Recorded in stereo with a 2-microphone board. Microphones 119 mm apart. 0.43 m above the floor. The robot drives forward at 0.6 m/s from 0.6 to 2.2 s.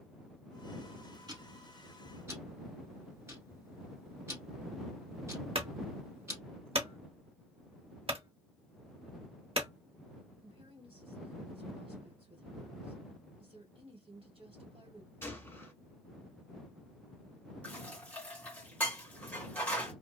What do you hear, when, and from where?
1.3 s ticking: 40° right (ahead or behind), 0.8 m; by 6.4 s 25° right (ahead or behind), 1.3 m
5.5 s a clunk: 55° right (ahead or behind), 0.7 m
10.4 s a woman speaking: 55° right (ahead or behind), 1.3 m
15.2 s a gunshot: 20° left (ahead or behind), 0.8 m
17.6 s dishes clattering: 10° left (ahead or behind), 1.0 m